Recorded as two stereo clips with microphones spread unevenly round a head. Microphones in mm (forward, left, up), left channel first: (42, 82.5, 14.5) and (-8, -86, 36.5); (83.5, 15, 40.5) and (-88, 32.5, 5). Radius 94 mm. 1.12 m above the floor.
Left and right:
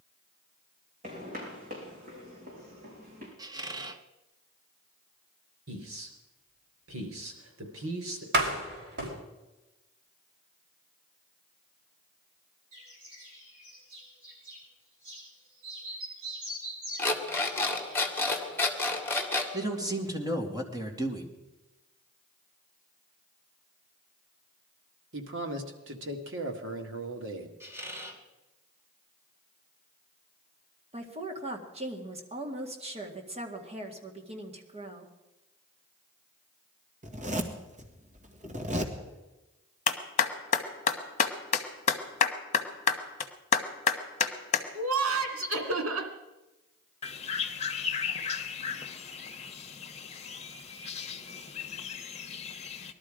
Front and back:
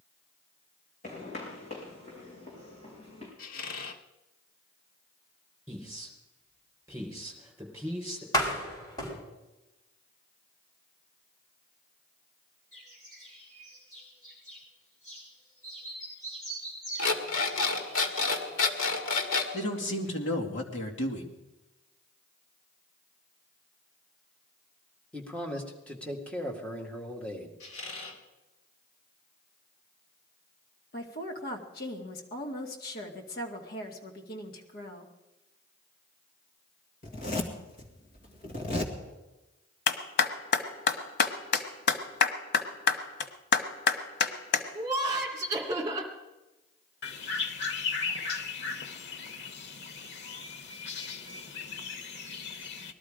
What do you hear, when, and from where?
1.0 s footsteps: 55° right, 5 m; by 3.3 s 65° right, 8 m
3.4 s a squeak: 40° right, 0.9 m
5.7 s a man speaking: 105° right, 4.5 m
8.3 s a door slam: 75° right, 4.5 m
12.7 s a bird: 100° right, 10 m
17.0 s an alarm clock: 5° right, 1.9 m
19.5 s a man speaking: 35° right, 2.5 m
25.1 s a man speaking: 90° right, 1.9 m
27.6 s a squeak: 30° right, 2 m
30.9 s a woman speaking: 50° right, 2.0 m
37.0 s a zipper: 55° right, 2.0 m
39.9 s a clap: 20° left, 1.3 m
44.8 s laughter: 115° right, 2.5 m
47.0 s a bird: 15° left, 1.1 m